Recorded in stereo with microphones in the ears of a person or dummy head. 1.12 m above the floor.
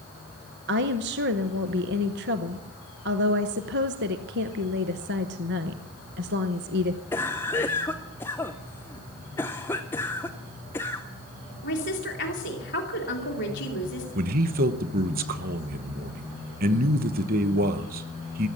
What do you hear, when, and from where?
0.7 s a woman speaking: 55° right (ahead or behind), 0.7 m
7.1 s a cough: 10° left (ahead or behind), 0.7 m
11.6 s a woman speaking: 65° left (ahead or behind), 2.5 m
14.2 s a man speaking: 45° right (ahead or behind), 1.1 m